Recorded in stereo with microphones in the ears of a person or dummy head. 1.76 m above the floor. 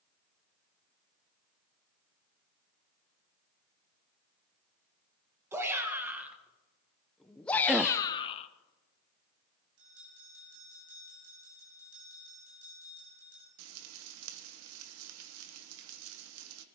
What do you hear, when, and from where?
5.5 s a shout: 15° right (ahead or behind), 2 m; by 8.5 s 40° left (ahead or behind), 0.8 m
7.7 s a gasp: 5° right (ahead or behind), 0.5 m
9.8 s a bell: 80° right, 8 m
13.6 s frying: 85° right, 1.1 m